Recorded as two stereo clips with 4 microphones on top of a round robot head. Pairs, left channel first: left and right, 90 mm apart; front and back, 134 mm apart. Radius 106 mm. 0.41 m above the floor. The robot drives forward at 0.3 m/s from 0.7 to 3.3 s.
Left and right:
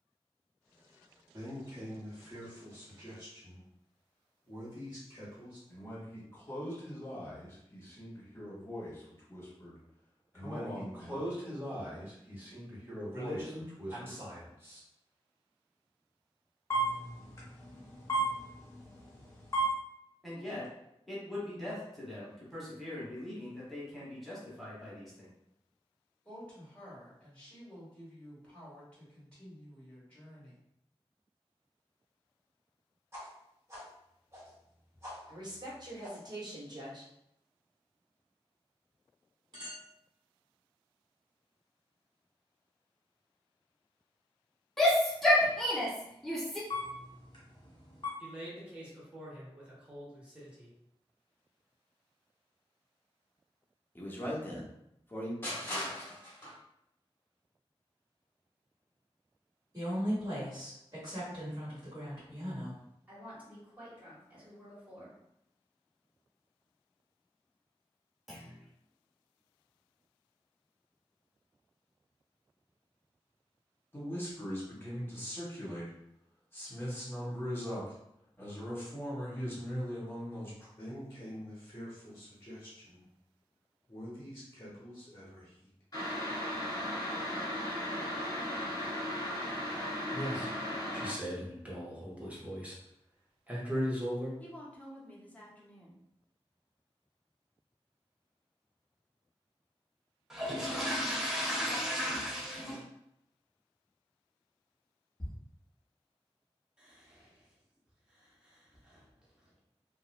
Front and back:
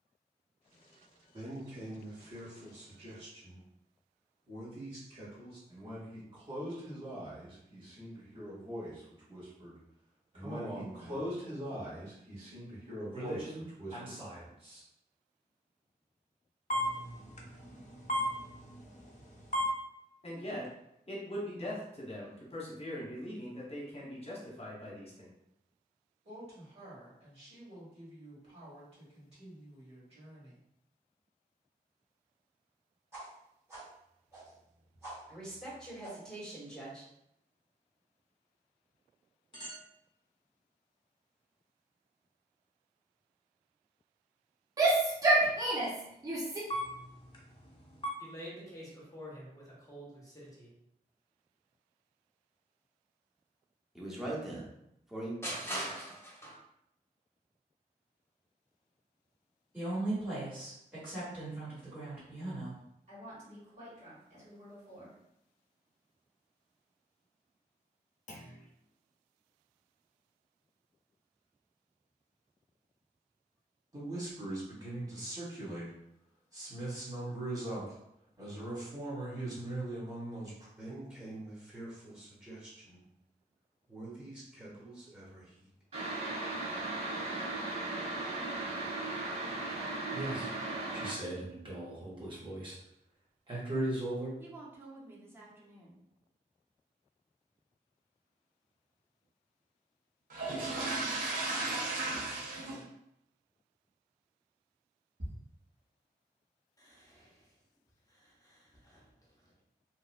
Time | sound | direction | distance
1.3 | a man speaking | 145° right | 1.2 m
5.7 | a man speaking | 145° left | 1.7 m
10.3 | a man speaking | 155° right | 1.7 m
13.1 | a man speaking | 145° right | 1.7 m
16.7 | a camera shutter | 30° left | 0.6 m
20.2 | a man speaking | straight ahead | 1.0 m
26.2 | a woman speaking | 160° left | 1.8 m
33.1 | a whoosh | 125° right | 1.6 m
35.3 | a woman speaking | 85° right | 1.3 m
39.5 | a clink | 55° right | 1.2 m
44.8 | a shout | 175° left | 0.8 m
46.7 | a camera shutter | 50° left | 0.9 m
48.2 | a man speaking | 25° right | 1.0 m
54.0 | a man speaking | 95° left | 0.8 m
55.4 | crushing | 50° left | 1.1 m
59.7 | a woman speaking | 110° right | 1.6 m
63.1 | a woman speaking | 160° right | 1.9 m
68.3 | a clunk | straight ahead | 0.6 m
73.9 | a man speaking | 140° left | 1.6 m
80.8 | a man speaking | 110° left | 0.9 m
85.9 | boiling | 140° left | 1.1 m
90.1 | a man speaking | 155° right | 1.2 m
94.4 | a woman speaking | 135° left | 0.8 m
100.3 | a toilet flushing | 175° right | 0.8 m
105.2 | a thud | 155° left | 1.5 m
106.8 | whispering | 25° right | 0.8 m